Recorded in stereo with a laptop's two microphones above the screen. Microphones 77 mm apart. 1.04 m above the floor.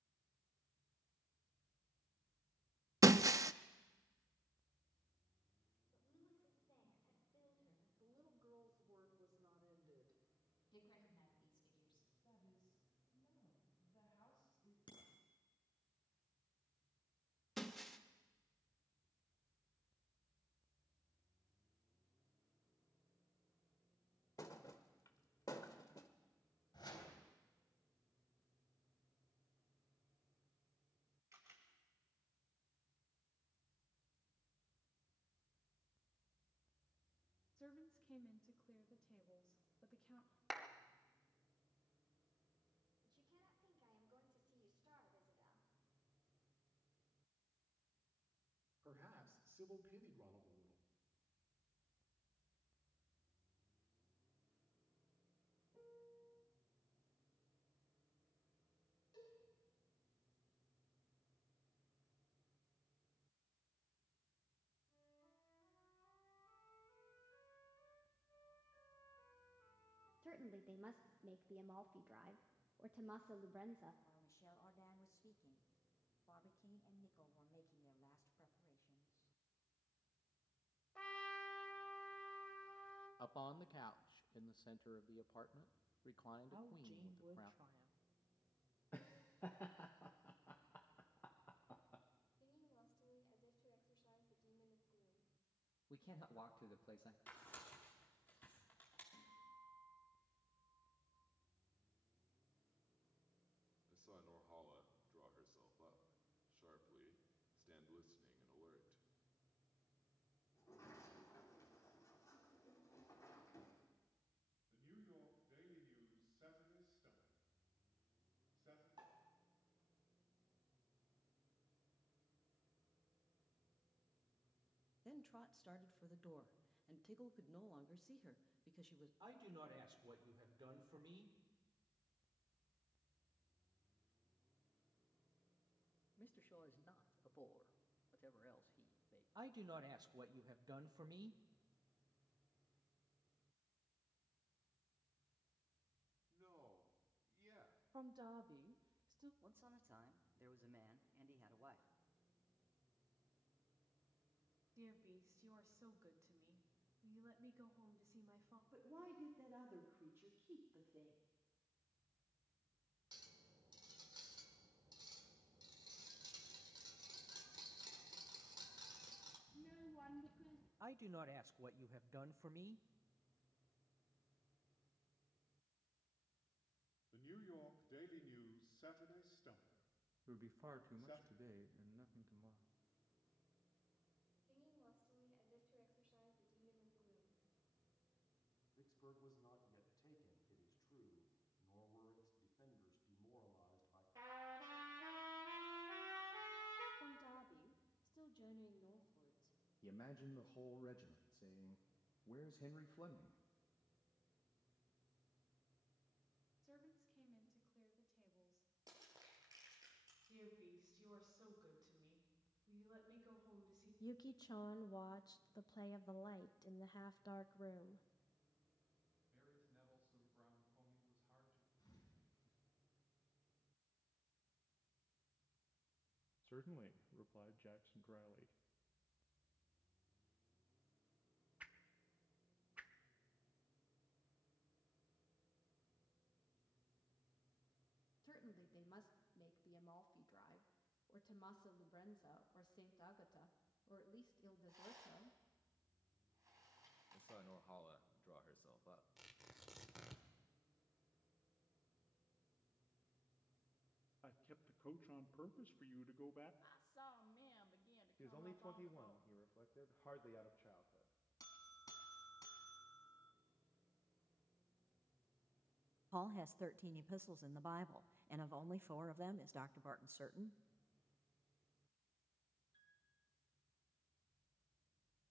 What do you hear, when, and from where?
3.0 s breaking glass: 45° right (ahead or behind), 0.5 m
5.9 s a woman speaking: 80° left, 4.5 m
8.0 s a woman speaking: 60° right (ahead or behind), 3 m
10.7 s a woman speaking: 80° left, 7 m
12.2 s a woman speaking: 75° left (ahead or behind), 6 m
14.9 s a bicycle bell: 90° left, 8.5 m
17.6 s breaking glass: 5° left (ahead or behind), 1.0 m
24.4 s a thud: 50° left (ahead or behind), 1.2 m
26.7 s a whoosh: 70° left (ahead or behind), 4 m
31.3 s a camera shutter: 45° right (ahead or behind), 5 m
37.6 s a woman speaking: 10° left (ahead or behind), 1.6 m
40.5 s a clap: 5° right (ahead or behind), 1.9 m
43.0 s a woman speaking: 75° right (ahead or behind), 4 m
48.8 s a man speaking: 35° right (ahead or behind), 3.5 m
55.7 s a piano: 10° right (ahead or behind), 2.5 m
59.1 s a cowbell: 75° left (ahead or behind), 8 m
64.9 s a flute: 35° left (ahead or behind), 8 m
70.2 s a woman speaking: 20° right (ahead or behind), 0.8 m
74.0 s a woman speaking: 45° left (ahead or behind), 1.5 m
81.0 s a trumpet: 15° left (ahead or behind), 1.5 m
83.2 s a man speaking: 75° left (ahead or behind), 0.8 m
86.5 s a woman speaking: 75° right (ahead or behind), 1.2 m
88.9 s laughter: 30° left (ahead or behind), 0.9 m
92.4 s a woman speaking: 85° left, 3.5 m
95.9 s a man speaking: 80° left, 1.1 m
97.3 s tearing paper: 25° left (ahead or behind), 2.5 m
99.1 s a guitar: 45° left (ahead or behind), 7 m
103.9 s a man speaking: 20° right (ahead or behind), 3 m
110.5 s a sliding door: 45° left (ahead or behind), 3 m
114.7 s a man speaking: 65° right (ahead or behind), 7 m
119.0 s a pop: 85° right, 5 m
125.0 s a woman speaking: 5° left (ahead or behind), 1.0 m
129.2 s a man speaking: 80° right, 3 m
136.2 s a man speaking: 25° left (ahead or behind), 1.6 m
139.3 s a man speaking: 60° right (ahead or behind), 1.1 m
146.3 s a man speaking: 45° right (ahead or behind), 2.5 m
147.9 s a woman speaking: 65° right (ahead or behind), 1.3 m
149.4 s a man speaking: 30° right (ahead or behind), 1.7 m
154.8 s a woman speaking: 40° right (ahead or behind), 1.6 m
158.7 s a woman speaking: 30° right (ahead or behind), 1.8 m
163.1 s a clink: 80° right, 2 m
169.5 s a child speaking: 10° left (ahead or behind), 0.8 m
170.8 s a man speaking: 40° right (ahead or behind), 0.6 m
177.1 s a man speaking: 75° left (ahead or behind), 2 m
180.3 s a man speaking: 40° right (ahead or behind), 1.1 m
184.5 s a woman speaking: 15° right (ahead or behind), 4 m
188.8 s a man speaking: 60° left (ahead or behind), 3.5 m
194.2 s a trumpet: 55° right (ahead or behind), 6 m
197.0 s a woman speaking: 75° left (ahead or behind), 2.5 m
199.8 s a man speaking: 60° left (ahead or behind), 0.9 m
206.6 s a woman speaking: centre (ahead or behind), 2.5 m
208.9 s crushing: 50° right (ahead or behind), 5 m
210.3 s a woman speaking: 65° right (ahead or behind), 5.5 m
214.0 s a woman speaking: 60° left (ahead or behind), 0.9 m
219.3 s a man speaking: 20° right (ahead or behind), 5.5 m
221.8 s a thud: 65° left (ahead or behind), 4.5 m
226.4 s a man speaking: 25° left (ahead or behind), 0.8 m
231.6 s a whoosh: 15° right (ahead or behind), 0.6 m
238.2 s a woman speaking: 70° left (ahead or behind), 1.5 m
244.7 s a rattle: 50° right (ahead or behind), 3 m
247.1 s a man speaking: 20° left (ahead or behind), 0.8 m
249.2 s tearing paper: centre (ahead or behind), 1.1 m
254.2 s a man speaking: 20° left (ahead or behind), 1.3 m
256.6 s a woman speaking: 60° left (ahead or behind), 1.5 m
258.2 s a man speaking: 30° left (ahead or behind), 1.0 m
261.4 s a buzzer: 55° left (ahead or behind), 1.8 m
266.1 s a woman speaking: 30° right (ahead or behind), 0.7 m
272.7 s a piano: 75° right (ahead or behind), 5 m